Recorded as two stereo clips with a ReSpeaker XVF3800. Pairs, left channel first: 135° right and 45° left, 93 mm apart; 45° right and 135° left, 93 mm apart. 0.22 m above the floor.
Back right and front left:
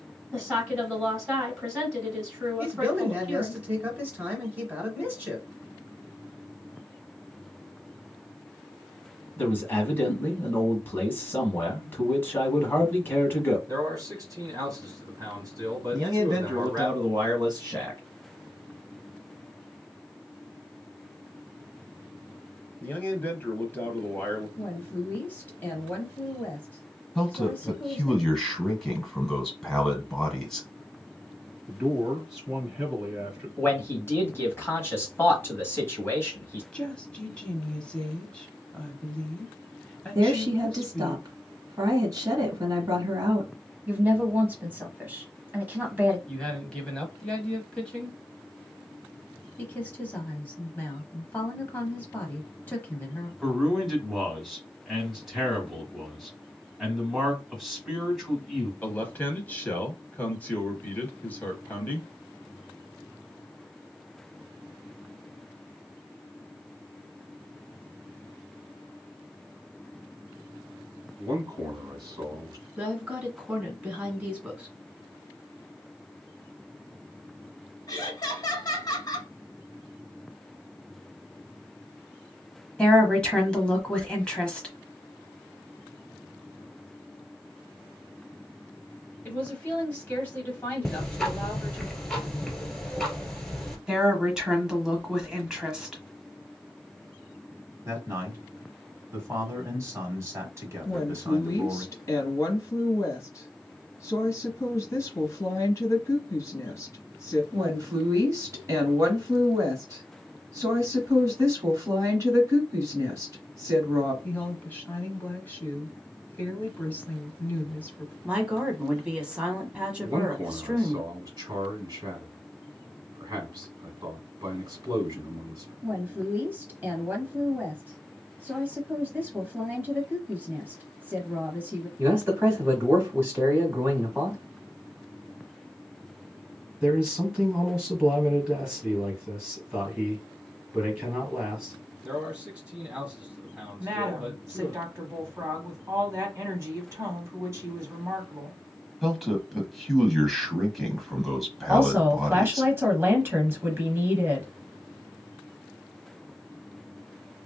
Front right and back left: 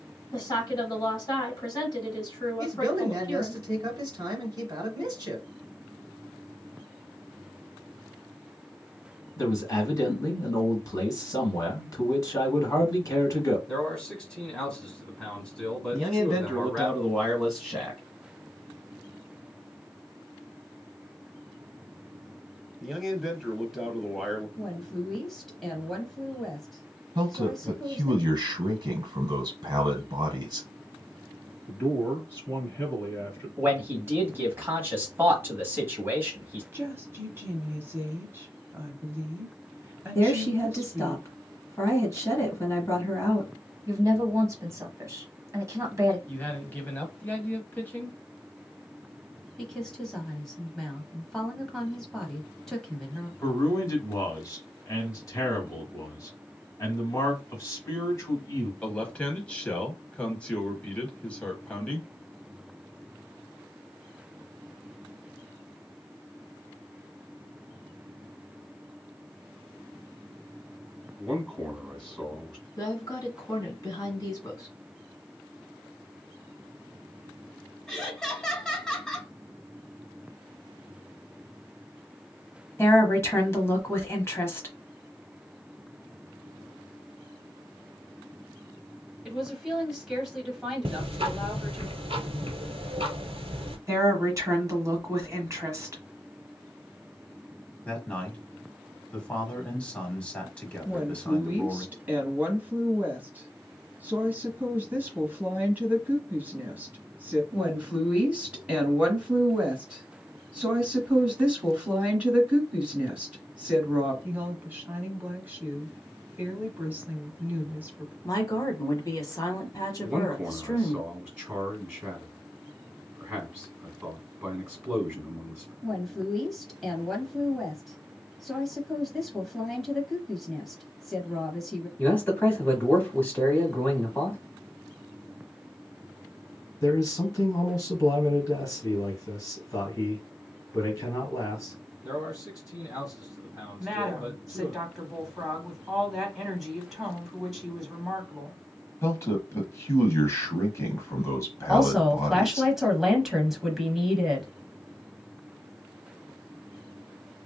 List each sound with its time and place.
0.3 s a woman speaking: 40° right, 1.7 m
2.6 s a man speaking: 110° left, 1.3 m
9.4 s a man speaking: 75° right, 1.3 m
13.7 s a man speaking: 35° left, 2.0 m
15.9 s a man speaking: 45° left, 2 m
22.8 s a man speaking: 145° right, 0.9 m
24.6 s a woman speaking: 130° right, 0.9 m
27.1 s a man speaking: 145° left, 1.6 m
31.7 s a man speaking: 20° right, 1.5 m
33.6 s a man speaking: straight behind, 1.3 m
36.7 s a woman speaking: 160° left, 1.0 m
40.1 s a woman speaking: 5° left, 1.5 m
43.9 s a woman speaking: 105° left, 1.4 m
46.3 s a man speaking: 70° right, 1.0 m
49.6 s a woman speaking: 125° right, 1.0 m
53.4 s a man speaking: 40° right, 1.6 m
58.8 s a man speaking: 100° right, 1.0 m
71.2 s a man speaking: 55° left, 1.9 m
72.8 s a woman speaking: 20° right, 2.0 m
77.9 s laughter: 125° right, 1.3 m
82.8 s a woman speaking: 65° right, 1.1 m
89.2 s a woman speaking: 150° right, 1.2 m
90.8 s ticking: 140° left, 1.0 m
93.9 s a woman speaking: 120° left, 1.3 m
97.8 s a man speaking: 20° left, 1.4 m
100.8 s a woman speaking: 165° right, 1.2 m
107.5 s a woman speaking: 65° left, 1.9 m
114.2 s a woman speaking: straight behind, 1.1 m
118.2 s a woman speaking: 25° right, 1.2 m
120.0 s a man speaking: 60° left, 1.9 m
125.8 s a woman speaking: 45° left, 1.1 m
132.0 s a man speaking: 5° left, 1.8 m
136.8 s a man speaking: 30° right, 2.0 m
142.0 s a man speaking: 25° right, 1.9 m
143.8 s a woman speaking: 45° left, 1.7 m
149.0 s a man speaking: 45° right, 1.0 m
151.7 s a woman speaking: 55° left, 1.1 m